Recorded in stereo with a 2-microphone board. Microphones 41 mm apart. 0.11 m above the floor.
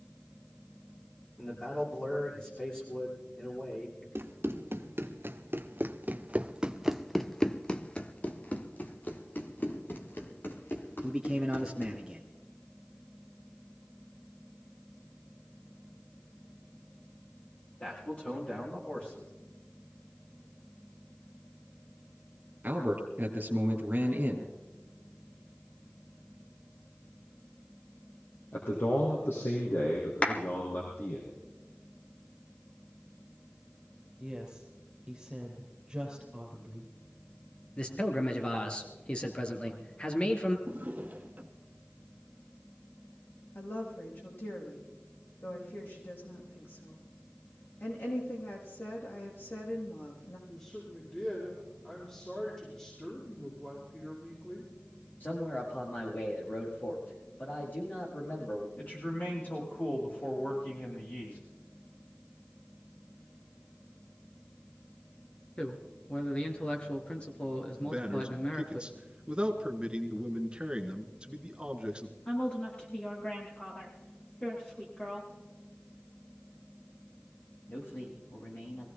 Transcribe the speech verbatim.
In the battle blur, his face would, in a way, he became an honest man again. That will tone down the horses. Albert, at this moment, ran in. At the dawn of the same day, the Petillon left the inn. Yes, he said, just audibly. This pilgrimage of ours, he said presently, has made from... I love Rachel dearly, though I fear she does not think so. And anything I've said, I have said in love. You certainly did. I'm sorry to disturb you with what, Peter Weekly? Somewhere upon my way the road forked, but I do not remember. It should remain till cool before working in the yeast. Two, whether the intellectual principle is multiplied numerically. Without permitting the women carrying them to be the objects of... I'm old enough to be your grandfather. You're a sweet girl. No flea will remain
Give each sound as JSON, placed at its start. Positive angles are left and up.
{"t": 1.4, "sound": "a man speaking", "side_deg": 25, "distance_m": 9.5}
{"t": 4.2, "sound": "running footsteps", "side_deg": -85, "distance_m": 2.0}
{"t": 11.0, "sound": "a man speaking", "side_deg": -10, "distance_m": 1.8}
{"t": 17.8, "sound": "a man speaking", "side_deg": 35, "distance_m": 7.5}
{"t": 22.6, "sound": "a man speaking", "side_deg": -45, "distance_m": 2.0}
{"t": 28.5, "sound": "a man speaking", "side_deg": 65, "distance_m": 3.5}
{"t": 30.2, "sound": "a clap", "side_deg": 35, "distance_m": 1.7}
{"t": 34.2, "sound": "a woman speaking", "side_deg": -20, "distance_m": 3.0}
{"t": 37.8, "sound": "a man speaking", "side_deg": 25, "distance_m": 2.0}
{"t": 40.7, "sound": "a drawer", "side_deg": -45, "distance_m": 2.0}
{"t": 43.5, "sound": "a woman speaking", "side_deg": 65, "distance_m": 6.5}
{"t": 50.5, "sound": "a man speaking", "side_deg": 15, "distance_m": 5.5}
{"t": 55.2, "sound": "a man speaking", "side_deg": 50, "distance_m": 7.5}
{"t": 58.8, "sound": "a man speaking", "side_deg": 45, "distance_m": 7.5}
{"t": 65.6, "sound": "a man speaking", "side_deg": 30, "distance_m": 2.5}
{"t": 67.8, "sound": "a man speaking", "side_deg": -25, "distance_m": 1.5}
{"t": 72.2, "sound": "a woman speaking", "side_deg": 30, "distance_m": 8.0}
{"t": 77.7, "sound": "a man speaking", "side_deg": 65, "distance_m": 7.0}